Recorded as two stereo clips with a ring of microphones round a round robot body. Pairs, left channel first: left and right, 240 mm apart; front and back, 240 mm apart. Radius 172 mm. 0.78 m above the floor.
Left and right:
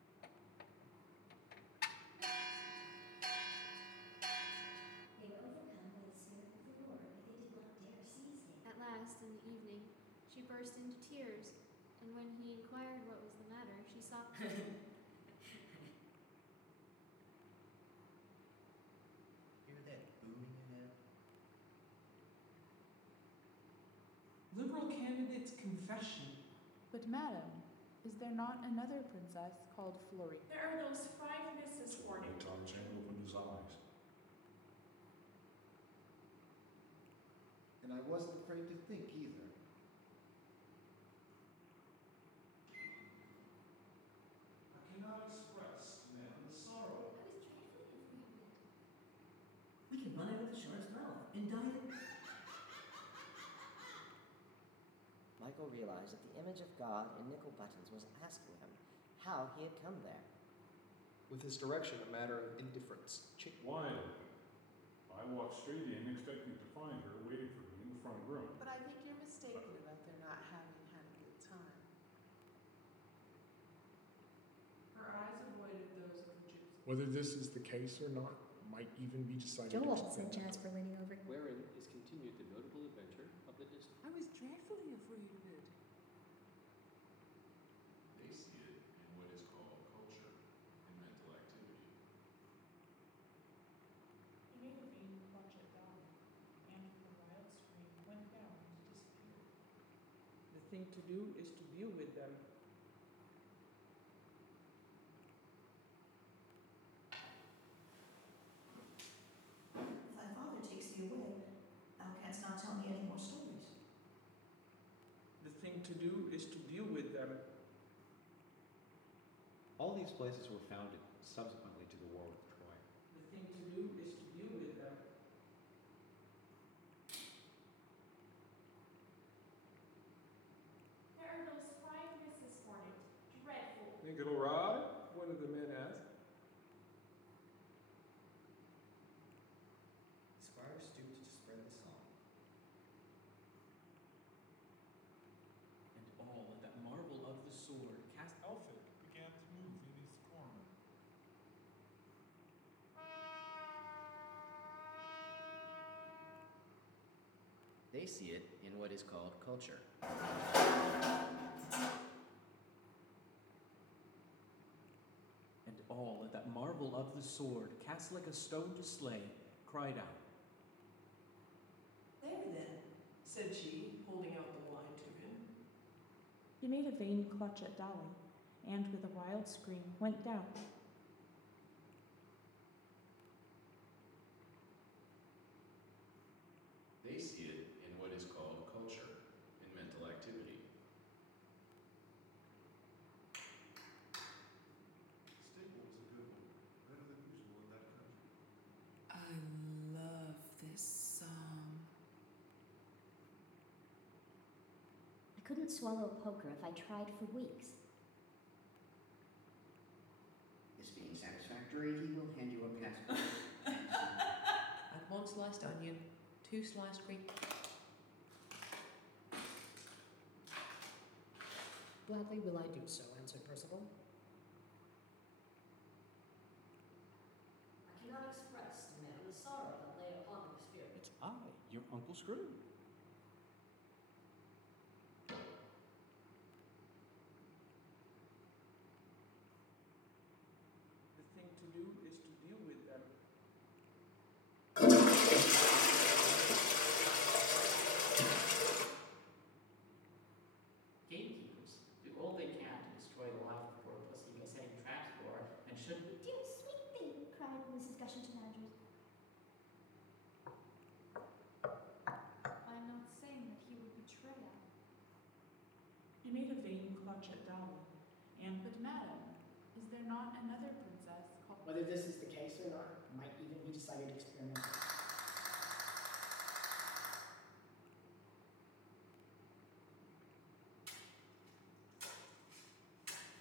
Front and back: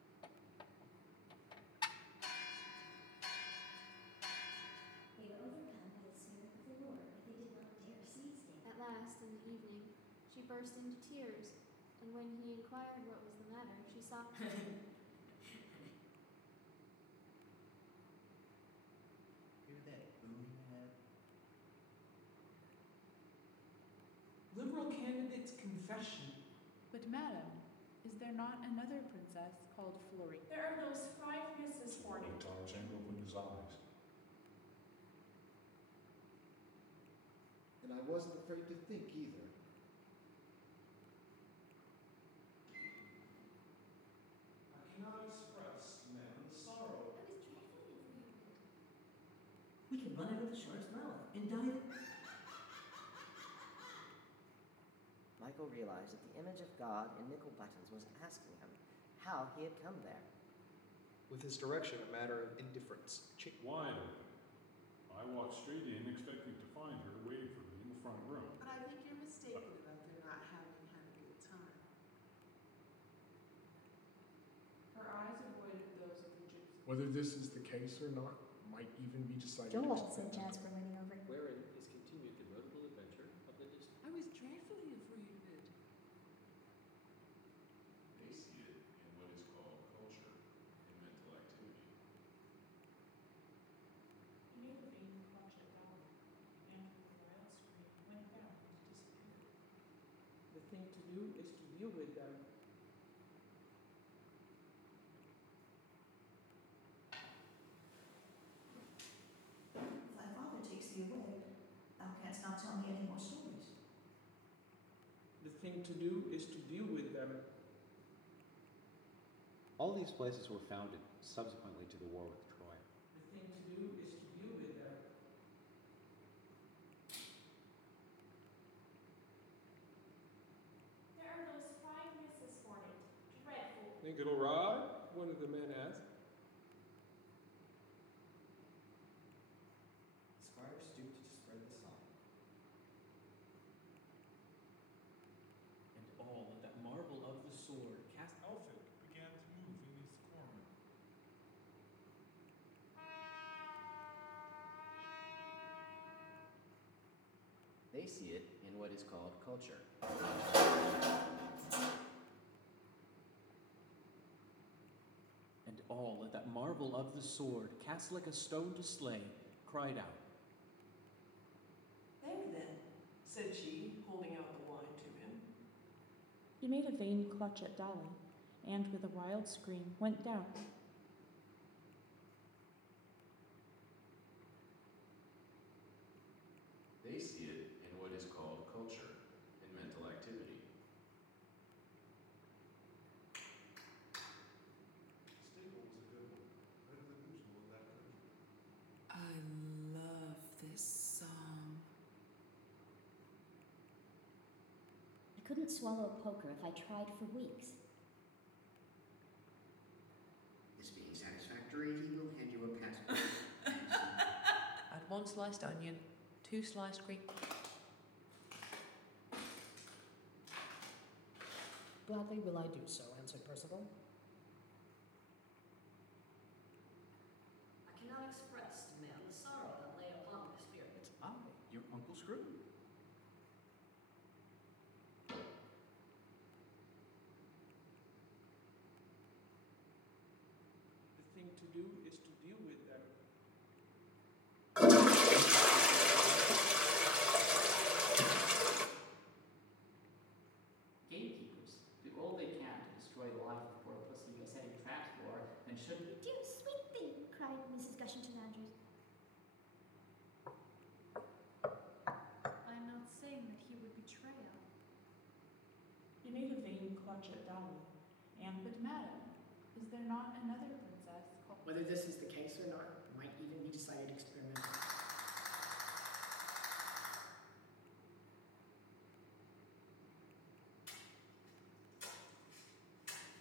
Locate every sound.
0.2 s a squeak: 65° left, 0.5 m
2.2 s a bell: 35° right, 0.8 m
5.2 s a woman speaking: 90° right, 4.5 m
8.6 s a woman speaking: 110° right, 1.0 m
14.3 s laughter: 55° right, 3 m
19.7 s a man speaking: 70° right, 1.5 m
24.5 s a woman speaking: 100° right, 2.5 m
26.9 s a woman speaking: 20° left, 0.8 m
30.5 s a woman speaking: 65° right, 3.5 m
31.9 s a man speaking: 90° right, 1.6 m
37.8 s a man speaking: 125° right, 0.8 m
42.7 s a microwave: 90° right, 4.5 m
44.7 s a man speaking: 100° right, 3.5 m
47.1 s a woman speaking: 95° right, 4.5 m
49.9 s a man speaking: 60° right, 5 m
51.9 s laughter: 80° right, 3 m
55.4 s a man speaking: 115° right, 0.5 m
61.3 s a man speaking: 40° left, 1.0 m
63.6 s a man speaking: 145° right, 1.1 m
68.6 s a woman speaking: 25° right, 1.8 m
74.9 s a woman speaking: 90° right, 4.5 m
76.9 s a man speaking: 45° right, 0.9 m
79.7 s a woman speaking: 75° right, 0.9 m
81.3 s a man speaking: 5° right, 1.1 m
84.0 s a woman speaking: 20° right, 1.2 m
88.2 s a man speaking: 110° right, 4 m
94.5 s a woman speaking: 145° right, 2.5 m
100.5 s a woman speaking: 70° right, 0.6 m
107.1 s footsteps: 80° right, 4 m; by 110.0 s 105° right, 4 m
110.0 s a man speaking: 80° right, 3 m
115.4 s a woman speaking: 115° right, 1.4 m
119.8 s a man speaking: 125° left, 0.6 m
123.1 s a woman speaking: 75° right, 4 m
127.1 s a camera shutter: 80° right, 4 m
131.2 s a woman speaking: 95° right, 3 m
134.0 s a woman speaking: 155° left, 0.8 m
140.4 s a man speaking: 55° right, 3.5 m
145.9 s a man speaking: 125° right, 1.4 m
148.4 s a man speaking: 30° left, 1.5 m
152.9 s a trumpet: 20° left, 1.4 m
157.9 s a man speaking: 105° right, 0.6 m
160.0 s a sliding door: 170° left, 0.6 m
165.7 s a man speaking: 145° left, 0.6 m
172.2 s a woman speaking: 70° right, 5 m
176.6 s a woman speaking: 145° left, 0.6 m
180.5 s a snare drum: 40° left, 1.0 m
187.0 s a man speaking: 75° right, 3 m
193.3 s a clap: 75° right, 5 m
195.4 s a man speaking: 95° right, 3 m
199.1 s a woman speaking: 140° right, 0.6 m
205.4 s a woman speaking: 175° right, 0.7 m
210.8 s a man speaking: 155° right, 2 m
213.1 s a giggle: 155° left, 1.1 m
214.9 s a woman speaking: 90° left, 1.0 m
217.3 s footsteps: 105° right, 0.9 m; by 221.9 s 70° right, 7.5 m
222.1 s a man speaking: 55° left, 1.0 m
227.9 s a man speaking: straight behind, 2.5 m
230.9 s a man speaking: 30° right, 0.7 m
235.3 s a cupboard door: 60° right, 4.5 m
241.1 s a woman speaking: 165° right, 0.9 m
244.8 s a toilet flushing: 95° left, 0.9 m
251.0 s a man speaking: 85° right, 4.5 m
256.1 s a woman speaking: 155° left, 1.2 m
260.5 s knocking: 70° left, 0.8 m
262.6 s a woman speaking: 160° left, 1.3 m
266.2 s a woman speaking: 110° right, 1.9 m
268.6 s a woman speaking: 85° right, 1.8 m
271.6 s a man speaking: 175° left, 2 m
274.6 s a rattle: 55° right, 3 m
280.9 s breathing: 70° right, 4 m